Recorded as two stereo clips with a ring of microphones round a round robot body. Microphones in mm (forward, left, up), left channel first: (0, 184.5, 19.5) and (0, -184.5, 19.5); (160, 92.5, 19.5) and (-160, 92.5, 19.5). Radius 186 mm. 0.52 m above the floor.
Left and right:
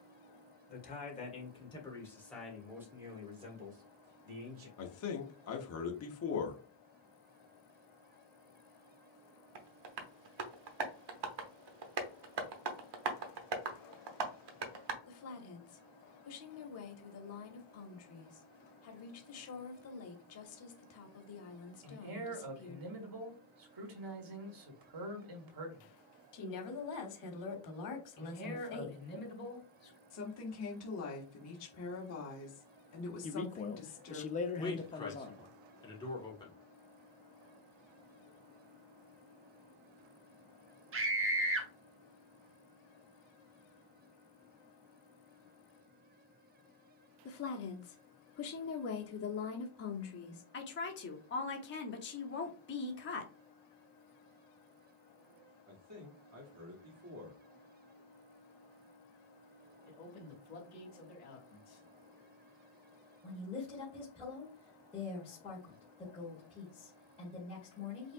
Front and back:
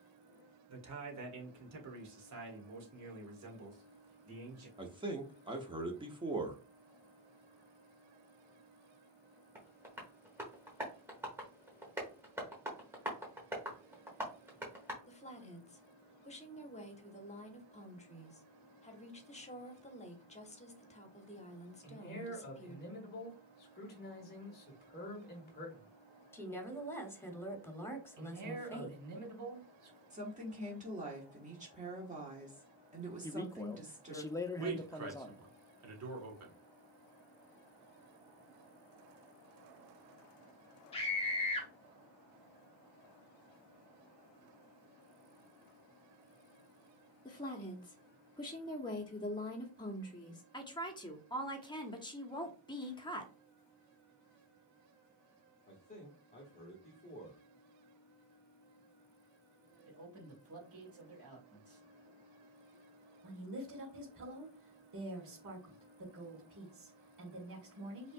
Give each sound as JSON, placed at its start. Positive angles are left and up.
{"t": 0.7, "sound": "a man speaking", "azimuth_deg": 150, "distance_m": 2.0}
{"t": 4.8, "sound": "a man speaking", "azimuth_deg": 110, "distance_m": 0.9}
{"t": 9.6, "sound": "tapping", "azimuth_deg": -95, "distance_m": 1.0}
{"t": 15.1, "sound": "a woman speaking", "azimuth_deg": 60, "distance_m": 1.2}
{"t": 21.8, "sound": "a man speaking", "azimuth_deg": -65, "distance_m": 1.5}
{"t": 26.3, "sound": "a woman speaking", "azimuth_deg": 80, "distance_m": 1.6}
{"t": 28.2, "sound": "a man speaking", "azimuth_deg": 155, "distance_m": 3.5}
{"t": 30.1, "sound": "a woman speaking", "azimuth_deg": 120, "distance_m": 1.3}
{"t": 33.2, "sound": "a man speaking", "azimuth_deg": 65, "distance_m": 0.6}
{"t": 34.6, "sound": "a man speaking", "azimuth_deg": 165, "distance_m": 1.3}
{"t": 40.9, "sound": "a scream", "azimuth_deg": -60, "distance_m": 0.9}
{"t": 47.2, "sound": "a woman speaking", "azimuth_deg": 70, "distance_m": 0.9}
{"t": 50.5, "sound": "a woman speaking", "azimuth_deg": 65, "distance_m": 1.1}
{"t": 55.7, "sound": "a man speaking", "azimuth_deg": -65, "distance_m": 1.3}
{"t": 59.9, "sound": "a man speaking", "azimuth_deg": 155, "distance_m": 2.5}
{"t": 63.2, "sound": "a woman speaking", "azimuth_deg": 165, "distance_m": 2.0}